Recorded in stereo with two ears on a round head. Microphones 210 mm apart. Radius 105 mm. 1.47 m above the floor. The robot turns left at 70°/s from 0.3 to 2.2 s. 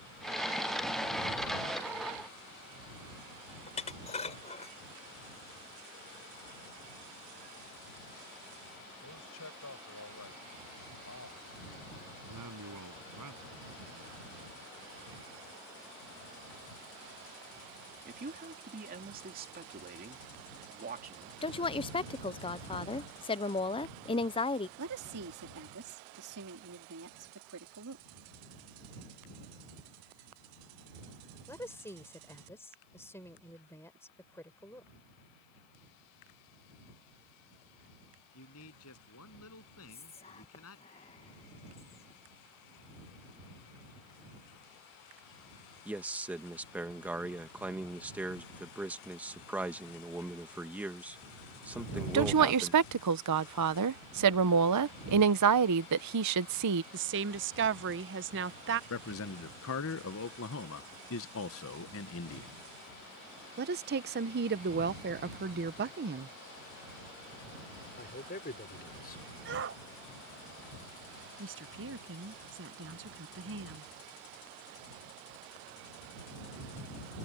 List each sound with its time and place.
3.7 s dishes clattering: 30° left (ahead or behind)
9.0 s a man speaking: 70° left (ahead or behind)
12.3 s a man speaking: 85° right
18.1 s a woman speaking: 40° right (ahead or behind)
21.4 s a woman speaking: 20° left (ahead or behind)
24.8 s a woman speaking: 70° right (ahead or behind)
31.5 s a woman speaking: 10° left (ahead or behind)
38.3 s a man speaking: 70° left (ahead or behind)
39.9 s whispering: 25° left (ahead or behind)
45.9 s a man speaking: 5° right (ahead or behind)
52.1 s a woman speaking: 85° right
56.9 s a woman speaking: 55° right (ahead or behind)
58.9 s a man speaking: 60° left (ahead or behind)
63.6 s a woman speaking: 45° right (ahead or behind)
68.0 s a man speaking: 40° left (ahead or behind)
69.5 s a shout: 50° right (ahead or behind)
71.4 s a woman speaking: 55° right (ahead or behind)